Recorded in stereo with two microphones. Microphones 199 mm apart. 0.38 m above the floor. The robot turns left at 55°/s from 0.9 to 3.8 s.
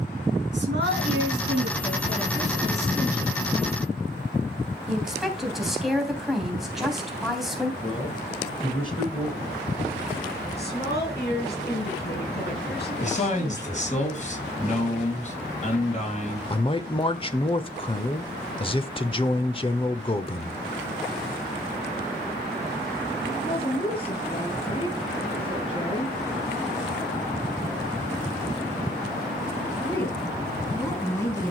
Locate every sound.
0.5 s a woman speaking: 75° right, 4.5 m; by 3.3 s 150° left, 4.5 m
4.9 s a woman speaking: centre (ahead or behind), 3 m
7.8 s a man speaking: 25° left (ahead or behind), 3 m
10.6 s a woman speaking: 55° left (ahead or behind), 5 m
13.0 s a man speaking: 40° left (ahead or behind), 2.5 m
16.5 s a man speaking: 25° left (ahead or behind), 0.8 m
23.3 s a woman speaking: 30° left (ahead or behind), 6 m
29.8 s a woman speaking: 15° left (ahead or behind), 3 m